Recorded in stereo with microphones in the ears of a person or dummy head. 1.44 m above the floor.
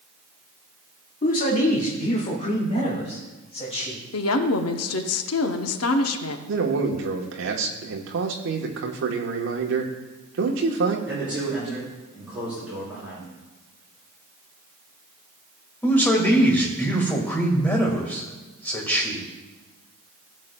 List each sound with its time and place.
1.2 s a man speaking: 55° left (ahead or behind), 1.1 m; by 4.0 s 40° left (ahead or behind), 3 m
4.1 s a woman speaking: 75° left (ahead or behind), 0.7 m
6.5 s a man speaking: 65° right (ahead or behind), 1.2 m
11.1 s a man speaking: centre (ahead or behind), 4 m
15.8 s a man speaking: 15° left (ahead or behind), 1.7 m